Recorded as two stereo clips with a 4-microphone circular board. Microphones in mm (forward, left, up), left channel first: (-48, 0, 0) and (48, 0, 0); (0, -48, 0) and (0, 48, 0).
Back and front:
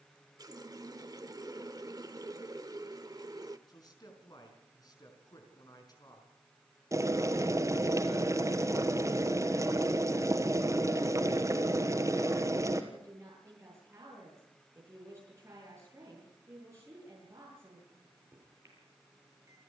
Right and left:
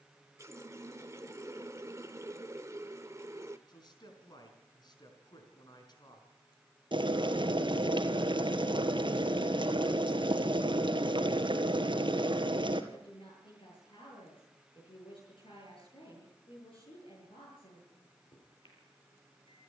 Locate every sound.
0.4 s a running tap: 35° left, 0.9 m
3.7 s a man speaking: 135° right, 5 m
6.9 s boiling: 55° left, 1.8 m
12.9 s a woman speaking: 65° right, 9 m
17.9 s a microwave: 60° right, 8 m